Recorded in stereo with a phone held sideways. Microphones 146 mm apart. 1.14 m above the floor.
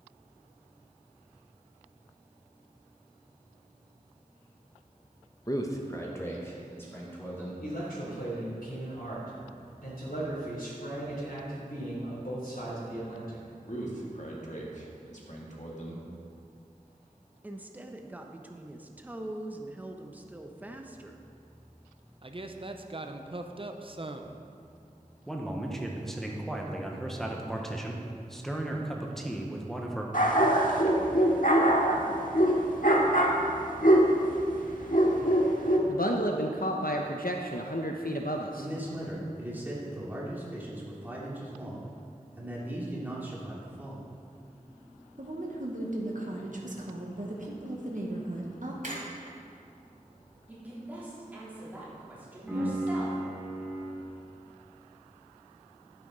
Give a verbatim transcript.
Ruth, cried Drake, and sprang toward them. Electroplating became an art, and telegraphy sprang into active being on both sides of the Atlantic. Ruth, cried Drake, and sprang toward them. Instead, it got between his toes and held him still faster. I guess that's got him puffed up some. One moment she had been sitting quietly on her side of the partition, stirring her cup of tea with one of her... The bundle had been caught by a projection a hundred feet above us. In this litter, it is said that the largest fishes were five inches long, and that these did not survive the fall. The woman who lived in the cottage was called by the people of the neighborhood up. You can best answer that question yourself.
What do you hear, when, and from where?
5.5 s a man speaking: 25° left (ahead or behind), 0.8 m; by 7.5 s 15° left (ahead or behind), 3 m
7.6 s a man speaking: 85° left, 3 m
13.7 s a man speaking: 55° left (ahead or behind), 2 m
17.4 s a woman speaking: 10° right (ahead or behind), 0.7 m
22.2 s a man speaking: 35° right (ahead or behind), 0.7 m
25.3 s a man speaking: 5° left (ahead or behind), 1.1 m
30.1 s a dog barking: 65° left (ahead or behind), 1.2 m
35.9 s a man speaking: 85° left, 0.6 m
38.6 s a man speaking: 15° right (ahead or behind), 2.5 m
45.2 s a woman speaking: 60° right (ahead or behind), 1.2 m
48.8 s a squeak: 60° right (ahead or behind), 1.8 m
50.5 s a woman speaking: 10° right (ahead or behind), 3 m
52.5 s a piano: 10° right (ahead or behind), 3 m